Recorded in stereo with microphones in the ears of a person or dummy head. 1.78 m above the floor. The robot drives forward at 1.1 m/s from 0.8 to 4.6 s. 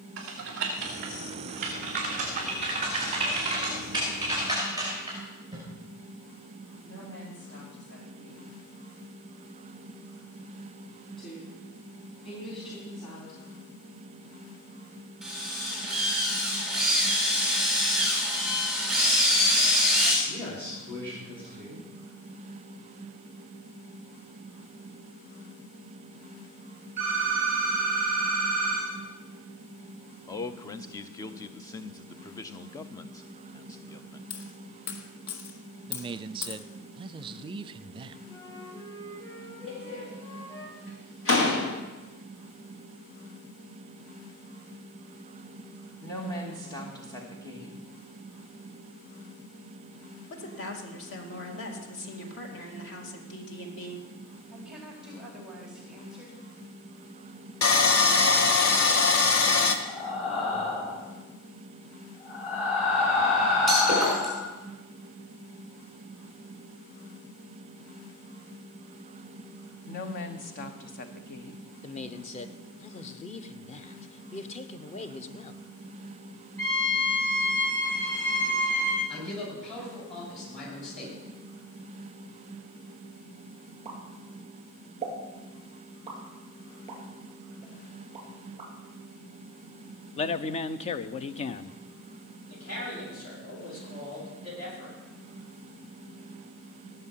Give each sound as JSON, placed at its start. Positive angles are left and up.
{"t": 0.2, "sound": "typing on a keyboard", "side_deg": -65, "distance_m": 2.5}
{"t": 6.8, "sound": "a woman speaking", "side_deg": 80, "distance_m": 4.5}
{"t": 11.2, "sound": "a woman speaking", "side_deg": 30, "distance_m": 3.5}
{"t": 15.2, "sound": "a drill", "side_deg": -5, "distance_m": 3.5}
{"t": 20.2, "sound": "a man speaking", "side_deg": 10, "distance_m": 4.0}
{"t": 27.0, "sound": "a phone ringing", "side_deg": -15, "distance_m": 6.5}
{"t": 30.3, "sound": "a man speaking", "side_deg": 15, "distance_m": 0.6}
{"t": 34.3, "sound": "a dropped coin", "side_deg": 55, "distance_m": 2.0}
{"t": 35.9, "sound": "a man speaking", "side_deg": -25, "distance_m": 0.5}
{"t": 38.3, "sound": "a flute", "side_deg": 25, "distance_m": 6.5}
{"t": 39.7, "sound": "a door slam", "side_deg": 75, "distance_m": 2.0}
{"t": 46.0, "sound": "a woman speaking", "side_deg": 20, "distance_m": 2.5}
{"t": 50.3, "sound": "a woman speaking", "side_deg": 70, "distance_m": 2.5}
{"t": 54.5, "sound": "a woman speaking", "side_deg": -5, "distance_m": 4.0}
{"t": 57.6, "sound": "sawing", "side_deg": 80, "distance_m": 1.2}
{"t": 59.9, "sound": "breathing", "side_deg": 35, "distance_m": 5.0}
{"t": 63.7, "sound": "breaking glass", "side_deg": 0, "distance_m": 4.5}
{"t": 69.8, "sound": "a woman speaking", "side_deg": 55, "distance_m": 1.1}
{"t": 71.8, "sound": "a man speaking", "side_deg": 35, "distance_m": 0.9}
{"t": 76.6, "sound": "a violin", "side_deg": 15, "distance_m": 3.0}
{"t": 79.1, "sound": "a man speaking", "side_deg": 35, "distance_m": 7.0}
{"t": 83.8, "sound": "a pop", "side_deg": -30, "distance_m": 2.5}
{"t": 90.2, "sound": "a man speaking", "side_deg": 35, "distance_m": 0.5}
{"t": 92.5, "sound": "a man speaking", "side_deg": 85, "distance_m": 5.5}